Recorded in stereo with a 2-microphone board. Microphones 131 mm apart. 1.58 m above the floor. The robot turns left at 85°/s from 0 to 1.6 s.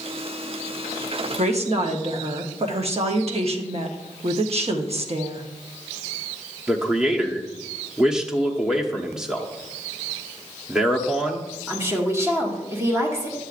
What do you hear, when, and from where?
1.4 s a woman speaking: 70° right (ahead or behind), 1.0 m; by 5.5 s 50° right (ahead or behind), 1.0 m
6.7 s a man speaking: 5° right (ahead or behind), 1.0 m
11.7 s a woman speaking: 20° right (ahead or behind), 1.9 m